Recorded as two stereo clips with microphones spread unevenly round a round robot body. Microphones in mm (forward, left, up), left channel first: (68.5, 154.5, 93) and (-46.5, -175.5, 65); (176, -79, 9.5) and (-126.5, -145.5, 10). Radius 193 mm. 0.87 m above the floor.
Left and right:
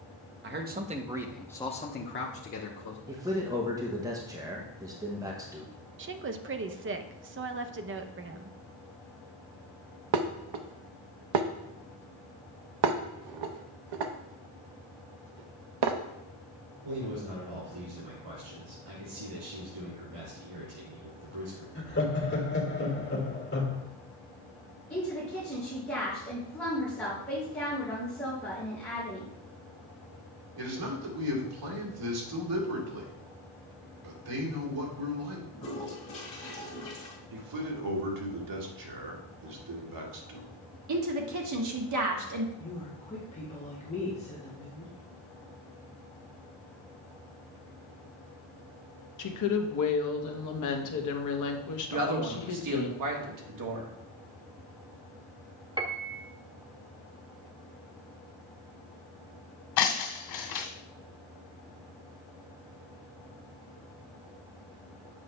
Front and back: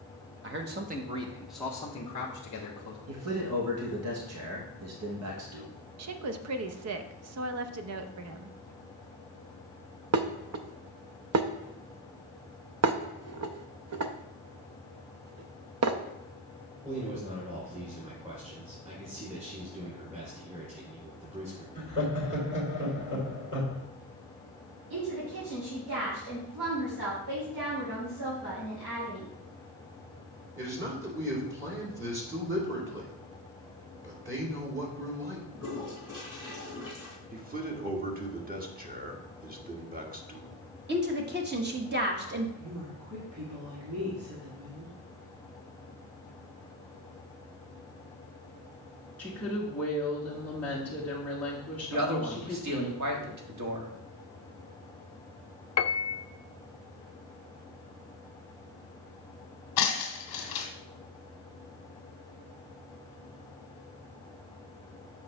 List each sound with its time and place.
0.4 s a man speaking: 140° right, 1.1 m; by 3.0 s 45° left, 1.3 m
3.1 s a man speaking: 175° left, 1.1 m
6.0 s a woman speaking: 150° right, 0.7 m
10.1 s dishes clattering: 125° right, 0.7 m
16.9 s a man speaking: 100° right, 3.5 m
21.8 s laughter: 130° left, 2.5 m
24.9 s a woman speaking: 155° left, 3 m
30.6 s a man speaking: 120° right, 3 m
35.5 s a toilet flushing: 140° left, 2 m
37.3 s a man speaking: 105° right, 1.6 m
40.9 s a woman speaking: 115° right, 1.4 m
42.6 s a woman speaking: 145° left, 1.5 m
49.2 s a woman speaking: 100° left, 1.2 m
51.9 s a man speaking: 140° right, 1.7 m
55.8 s a piano: 30° right, 0.5 m
59.8 s breaking glass: 55° left, 1.8 m